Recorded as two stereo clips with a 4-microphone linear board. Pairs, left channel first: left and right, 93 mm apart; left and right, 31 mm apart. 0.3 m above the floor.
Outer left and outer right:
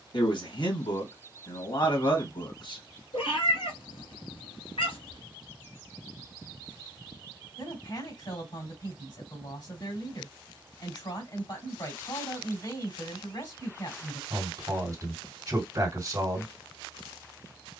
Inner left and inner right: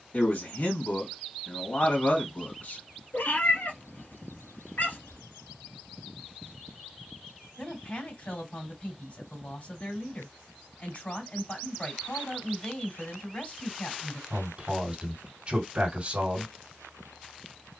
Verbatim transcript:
There was a hymn book and a lot of other books. Then a panic fell upon the Pinkies at the loss of their leader, and Trot and Button-Bright called out in vain for them to rescue Captain Hook. Tom paused and choked back a sob.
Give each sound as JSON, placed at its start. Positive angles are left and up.
{"t": 0.1, "sound": "a man speaking", "side_deg": 65, "distance_m": 1.9}
{"t": 3.1, "sound": "a cat meowing", "side_deg": 80, "distance_m": 2.0}
{"t": 7.6, "sound": "a woman speaking", "side_deg": 50, "distance_m": 2.5}
{"t": 14.3, "sound": "a man speaking", "side_deg": -30, "distance_m": 1.9}